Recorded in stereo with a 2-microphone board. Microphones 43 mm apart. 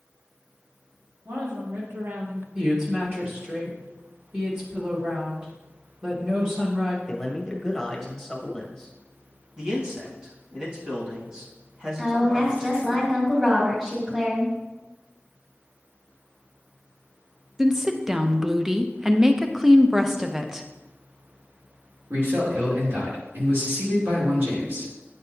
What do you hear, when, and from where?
1.2 s a woman speaking: 70° right (ahead or behind), 1.6 m; by 2.5 s 50° right (ahead or behind), 0.5 m
2.5 s a woman speaking: 30° right (ahead or behind), 1.6 m
7.1 s a man speaking: 5° left (ahead or behind), 1.3 m
9.6 s a man speaking: 20° right (ahead or behind), 1.8 m
12.0 s a woman speaking: 20° right (ahead or behind), 2.5 m
17.6 s a woman speaking: 10° right (ahead or behind), 0.5 m
22.1 s a man speaking: 60° right (ahead or behind), 2.5 m